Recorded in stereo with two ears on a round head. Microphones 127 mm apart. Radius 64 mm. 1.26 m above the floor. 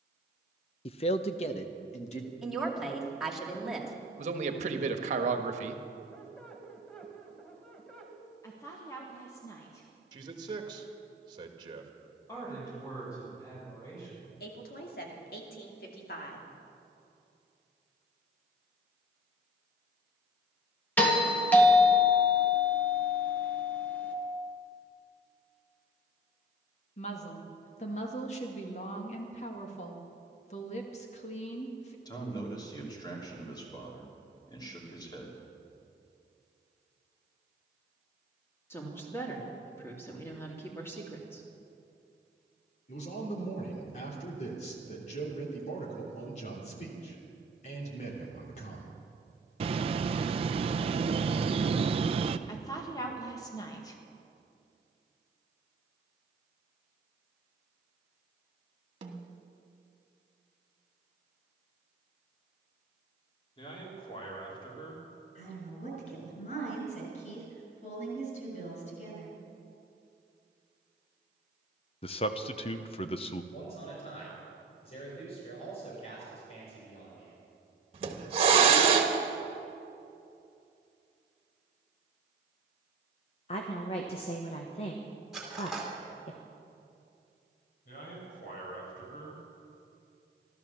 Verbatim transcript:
He failed to get it and did In your place, I should enlist. Was only a pretty bit of chirography. I thought it out last night. "She's at six," said Jeff. Ardent words of admiration. April twenty-seventh, eighteen fifty-five. Muzzle. The muzzle should be long and powerful. The lips clean. Tom noticed the abstraction of his father and shook his head. So much the better. Proves that we know how to keep our secrets. It was on the morning after this that Joe read the article on John's speech and met him on the comm. I thought it out last night. May I inquire after her? I don't know what to get with mine, said Keith, folding his two bills together. The substitute for the solution. Once on a time, Zarathustra also cast his fancy beyond you. I've no right to say what I think, but if... May I inquire after her?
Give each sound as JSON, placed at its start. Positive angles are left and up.
{"t": 0.8, "sound": "a man speaking", "side_deg": 45, "distance_m": 0.5}
{"t": 2.4, "sound": "a woman speaking", "side_deg": -5, "distance_m": 2.5}
{"t": 4.2, "sound": "a man speaking", "side_deg": -55, "distance_m": 1.4}
{"t": 6.1, "sound": "a squeak", "side_deg": 5, "distance_m": 2.5}
{"t": 8.4, "sound": "a woman speaking", "side_deg": 25, "distance_m": 1.6}
{"t": 10.1, "sound": "a man speaking", "side_deg": -35, "distance_m": 1.9}
{"t": 12.3, "sound": "a man speaking", "side_deg": 25, "distance_m": 6.5}
{"t": 14.4, "sound": "a woman speaking", "side_deg": 80, "distance_m": 2.5}
{"t": 21.0, "sound": "a doorbell", "side_deg": 10, "distance_m": 1.8}
{"t": 27.0, "sound": "a woman speaking", "side_deg": 55, "distance_m": 2.0}
{"t": 32.0, "sound": "a man speaking", "side_deg": 30, "distance_m": 3.0}
{"t": 38.7, "sound": "a woman speaking", "side_deg": 20, "distance_m": 3.0}
{"t": 42.9, "sound": "a man speaking", "side_deg": 55, "distance_m": 3.0}
{"t": 49.6, "sound": "a bird", "side_deg": -45, "distance_m": 0.6}
{"t": 52.5, "sound": "a woman speaking", "side_deg": 25, "distance_m": 1.7}
{"t": 59.0, "sound": "a snare drum", "side_deg": -45, "distance_m": 1.9}
{"t": 63.6, "sound": "a man speaking", "side_deg": 40, "distance_m": 3.0}
{"t": 65.3, "sound": "a woman speaking", "side_deg": 60, "distance_m": 6.5}
{"t": 72.0, "sound": "a man speaking", "side_deg": 45, "distance_m": 0.8}
{"t": 73.5, "sound": "a man speaking", "side_deg": 55, "distance_m": 5.5}
{"t": 77.9, "sound": "a hiss", "side_deg": -45, "distance_m": 1.7}
{"t": 83.5, "sound": "a woman speaking", "side_deg": 45, "distance_m": 1.1}
{"t": 85.3, "sound": "cutlery clinking", "side_deg": 0, "distance_m": 2.5}
{"t": 87.8, "sound": "a man speaking", "side_deg": 65, "distance_m": 6.0}